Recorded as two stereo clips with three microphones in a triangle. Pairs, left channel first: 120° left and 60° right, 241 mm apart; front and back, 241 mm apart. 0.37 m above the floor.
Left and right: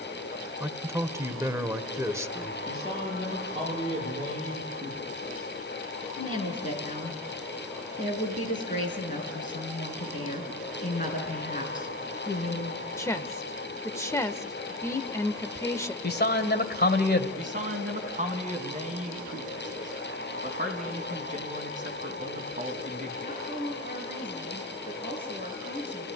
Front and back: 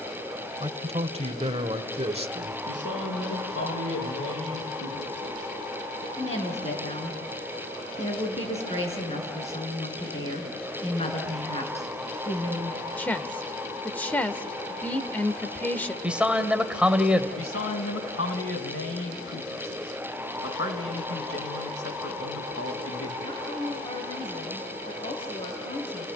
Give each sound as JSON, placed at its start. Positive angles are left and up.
{"t": 0.6, "sound": "a man speaking", "azimuth_deg": -135, "distance_m": 1.2}
{"t": 2.7, "sound": "a man speaking", "azimuth_deg": 10, "distance_m": 9.0}
{"t": 6.2, "sound": "a woman speaking", "azimuth_deg": 65, "distance_m": 5.5}
{"t": 13.0, "sound": "a woman speaking", "azimuth_deg": 70, "distance_m": 0.9}
{"t": 16.0, "sound": "a man speaking", "azimuth_deg": 95, "distance_m": 1.8}
{"t": 17.4, "sound": "a man speaking", "azimuth_deg": -5, "distance_m": 3.0}
{"t": 23.2, "sound": "a woman speaking", "azimuth_deg": 70, "distance_m": 6.5}